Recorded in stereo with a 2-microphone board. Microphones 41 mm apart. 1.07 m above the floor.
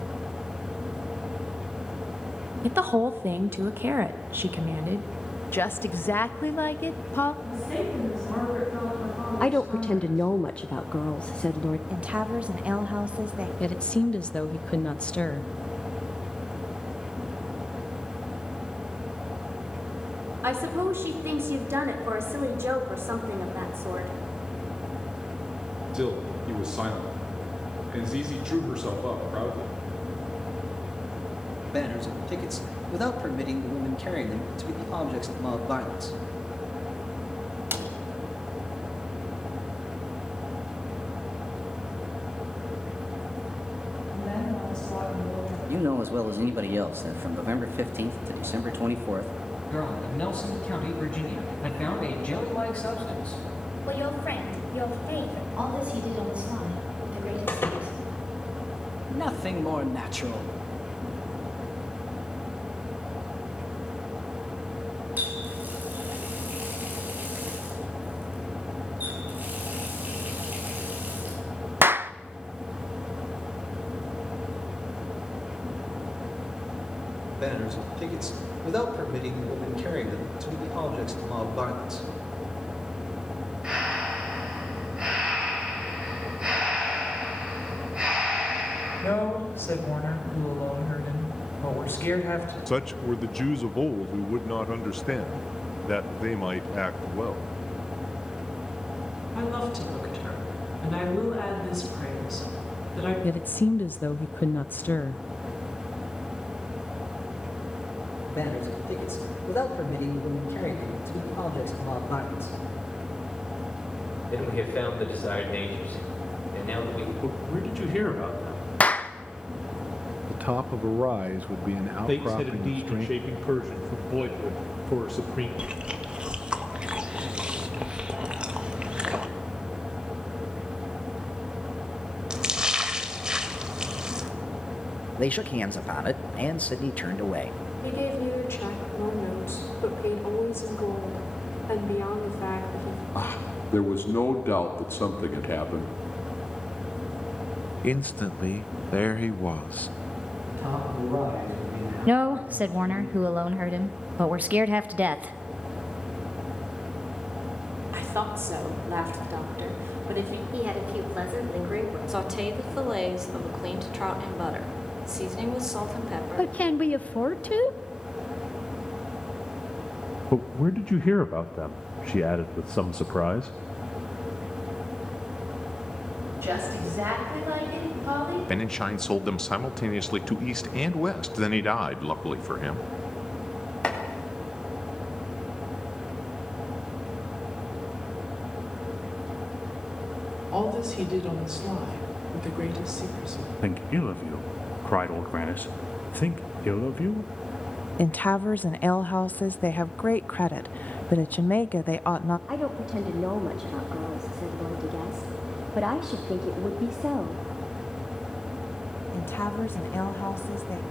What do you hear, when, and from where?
2.6 s a woman speaking: 65° right (ahead or behind), 1.3 m
5.5 s a woman speaking: 65° left (ahead or behind), 1.0 m
7.4 s a woman speaking: centre (ahead or behind), 9 m
9.4 s a woman speaking: 25° left (ahead or behind), 0.7 m
11.9 s a woman speaking: 30° right (ahead or behind), 1.6 m
13.6 s a woman speaking: 25° left (ahead or behind), 0.8 m
20.4 s a woman speaking: 80° right, 3.5 m
25.9 s a man speaking: 20° right (ahead or behind), 2.5 m
31.6 s a man speaking: 5° left (ahead or behind), 2.5 m
37.7 s a snare drum: 65° right (ahead or behind), 1.8 m
44.1 s a woman speaking: 20° left (ahead or behind), 6 m
45.7 s a man speaking: 75° right (ahead or behind), 1.9 m
49.7 s a man speaking: 20° left (ahead or behind), 6 m
53.9 s a woman speaking: 75° left (ahead or behind), 4.5 m
55.6 s a woman speaking: 30° right (ahead or behind), 10 m
57.5 s a door slam: 60° left (ahead or behind), 4 m
59.1 s a man speaking: centre (ahead or behind), 2 m
65.2 s a running tap: 50° right (ahead or behind), 5.5 m
71.8 s a clap: 65° right (ahead or behind), 0.6 m
77.3 s a man speaking: 15° right (ahead or behind), 4 m
83.6 s breathing: 25° right (ahead or behind), 9.5 m
89.0 s a woman speaking: 70° left (ahead or behind), 4 m
92.7 s a man speaking: 5° left (ahead or behind), 0.7 m
99.3 s a woman speaking: centre (ahead or behind), 9.5 m
103.2 s a woman speaking: 50° left (ahead or behind), 0.5 m
108.3 s a man speaking: 70° left (ahead or behind), 3.5 m
114.3 s a man speaking: 40° left (ahead or behind), 4.5 m
117.2 s a man speaking: centre (ahead or behind), 3 m
118.8 s a clap: 35° left (ahead or behind), 0.9 m
120.3 s a man speaking: 40° right (ahead or behind), 0.8 m
122.1 s a man speaking: centre (ahead or behind), 1.5 m
125.6 s chewing: 25° right (ahead or behind), 1.5 m
132.3 s a splash: 15° right (ahead or behind), 1.5 m
135.2 s a man speaking: 35° left (ahead or behind), 1.0 m
137.8 s a woman speaking: 75° left (ahead or behind), 4 m
143.2 s a man speaking: 75° left (ahead or behind), 2.5 m
147.8 s a man speaking: 40° left (ahead or behind), 0.7 m
150.5 s a man speaking: 85° right, 8.5 m
152.1 s a woman speaking: 40° right (ahead or behind), 1.0 m
157.9 s a woman speaking: 80° right, 3.5 m
160.5 s a woman speaking: 35° right (ahead or behind), 3.5 m
162.1 s a woman speaking: 10° right (ahead or behind), 2.5 m
166.4 s a woman speaking: 35° left (ahead or behind), 0.8 m
170.3 s a man speaking: 25° left (ahead or behind), 0.7 m
176.4 s a woman speaking: 80° right, 7.5 m
178.5 s a man speaking: 15° left (ahead or behind), 1.0 m
183.8 s chopping: 25° left (ahead or behind), 4 m
190.5 s a woman speaking: 15° right (ahead or behind), 4 m
193.6 s a man speaking: 50° left (ahead or behind), 1.2 m
198.0 s a woman speaking: 45° left (ahead or behind), 0.5 m
202.5 s a woman speaking: 15° right (ahead or behind), 1.6 m
209.1 s a woman speaking: 65° left (ahead or behind), 1.5 m